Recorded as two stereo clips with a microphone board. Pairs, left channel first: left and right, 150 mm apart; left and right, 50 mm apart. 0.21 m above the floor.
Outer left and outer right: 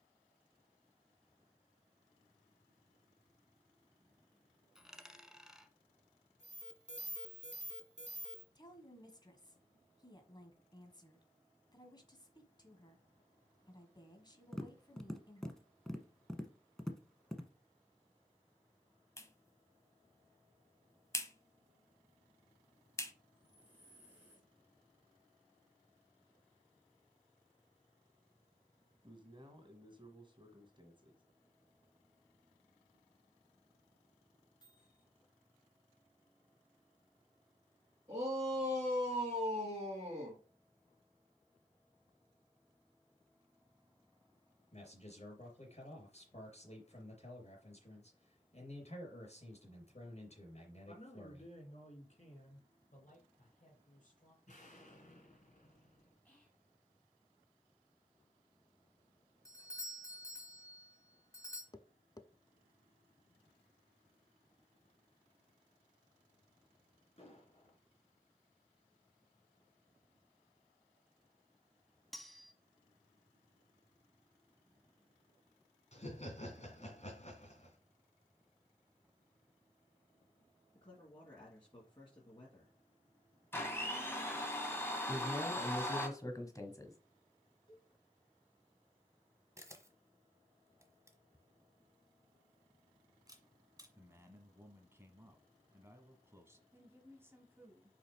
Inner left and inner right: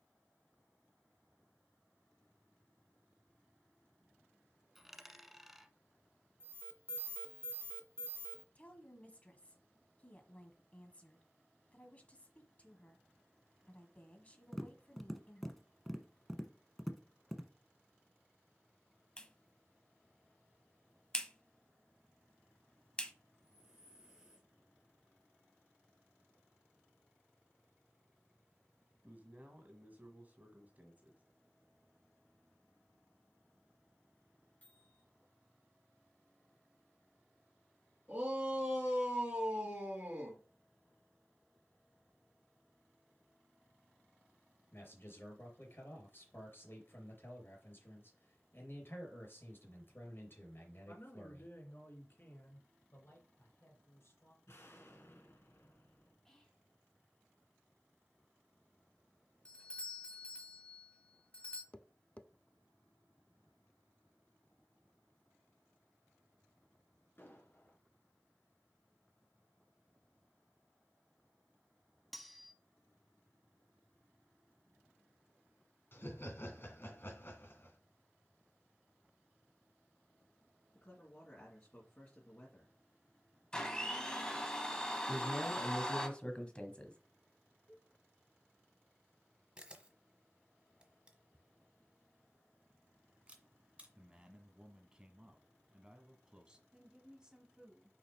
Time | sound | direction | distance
4.8 | a dropped coin | 5° right (ahead or behind) | 1.0 m
6.4 | an alarm | 55° right (ahead or behind) | 1.2 m
8.6 | a woman speaking | 30° left (ahead or behind) | 1.5 m
14.5 | tapping | 5° left (ahead or behind) | 1.0 m
19.2 | a clap | 20° left (ahead or behind) | 0.8 m
23.3 | breathing | 15° right (ahead or behind) | 3.5 m
29.0 | a man speaking | 35° right (ahead or behind) | 1.9 m
34.6 | a microwave | 25° left (ahead or behind) | 2 m
38.1 | a shout | 25° right (ahead or behind) | 2.5 m
44.7 | a man speaking | 50° left (ahead or behind) | 3.5 m
50.9 | a man speaking | 50° left (ahead or behind) | 3 m
52.9 | a man speaking | 60° left (ahead or behind) | 3.5 m
54.5 | an explosion | 60° left (ahead or behind) | 2.5 m
56.2 | whispering | 15° left (ahead or behind) | 2 m
59.5 | a doorbell | 20° left (ahead or behind) | 1.4 m
61.7 | tapping | 25° left (ahead or behind) | 0.5 m
67.2 | an explosion | 45° left (ahead or behind) | 2.5 m
72.1 | cutlery clinking | centre (ahead or behind) | 0.8 m
75.9 | laughter | 50° left (ahead or behind) | 1.9 m
80.8 | a man speaking | 35° left (ahead or behind) | 1.9 m
83.5 | a blender | 15° left (ahead or behind) | 1.7 m
85.1 | a man speaking | 25° left (ahead or behind) | 1.2 m
87.7 | a cowbell | 30° left (ahead or behind) | 1.8 m
89.6 | a camera shutter | 20° right (ahead or behind) | 1.3 m
91.3 | a camera shutter | 25° right (ahead or behind) | 1.9 m
94.0 | a man speaking | 15° right (ahead or behind) | 1.4 m
96.7 | a woman speaking | 15° right (ahead or behind) | 1.3 m